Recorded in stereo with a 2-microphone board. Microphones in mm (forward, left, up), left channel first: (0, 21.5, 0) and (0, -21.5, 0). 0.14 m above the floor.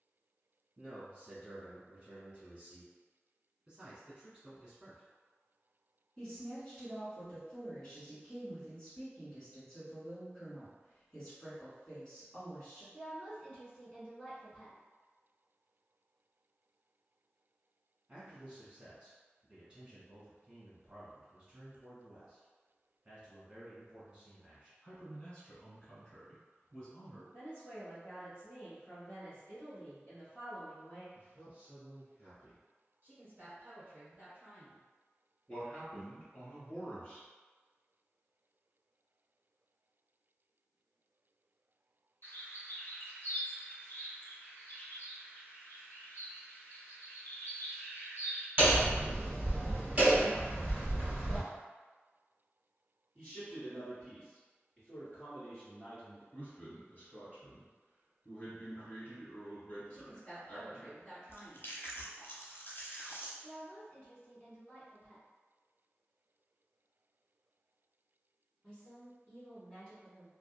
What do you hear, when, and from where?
0.8 s a man speaking: 25° right (ahead or behind), 1.2 m
3.7 s a man speaking: 20° right (ahead or behind), 1.1 m
6.2 s a woman speaking: 15° left (ahead or behind), 1.6 m
12.9 s a woman speaking: 20° left (ahead or behind), 1.4 m
18.1 s a man speaking: 25° right (ahead or behind), 1.3 m
24.8 s a man speaking: 20° left (ahead or behind), 1.2 m
27.3 s a woman speaking: 20° left (ahead or behind), 1.2 m
31.1 s a man speaking: 25° right (ahead or behind), 1.2 m
33.0 s a woman speaking: 40° right (ahead or behind), 1.6 m
35.5 s a man speaking: 25° left (ahead or behind), 1.4 m
42.2 s a bird: 55° left (ahead or behind), 1.0 m
48.6 s hammering: 30° right (ahead or behind), 1.6 m
53.1 s a man speaking: 15° left (ahead or behind), 1.8 m
56.3 s a man speaking: 40° left (ahead or behind), 1.7 m
59.9 s a woman speaking: 15° left (ahead or behind), 1.7 m
61.3 s chewing: 60° left (ahead or behind), 0.7 m
63.4 s a woman speaking: 25° left (ahead or behind), 1.1 m
68.6 s a woman speaking: 15° left (ahead or behind), 1.3 m